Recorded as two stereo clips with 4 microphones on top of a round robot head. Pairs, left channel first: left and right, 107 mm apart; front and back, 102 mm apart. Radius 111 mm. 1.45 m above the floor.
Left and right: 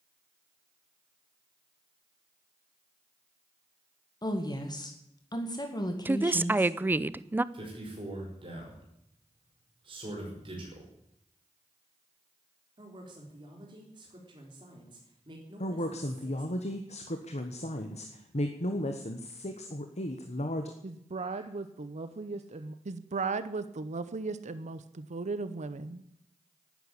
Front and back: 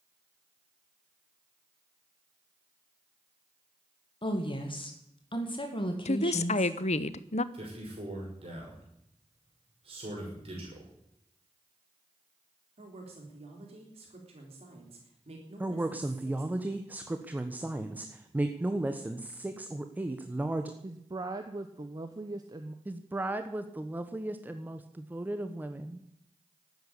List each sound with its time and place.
4.2 s a woman speaking: 40° left, 1.9 m
6.0 s a woman speaking: 15° right, 0.7 m
7.5 s a man speaking: 140° right, 6 m
12.8 s a woman speaking: 145° right, 3.5 m
15.6 s a woman speaking: 105° left, 1.3 m
20.8 s a woman speaking: 120° right, 0.8 m
22.9 s a woman speaking: 100° right, 0.8 m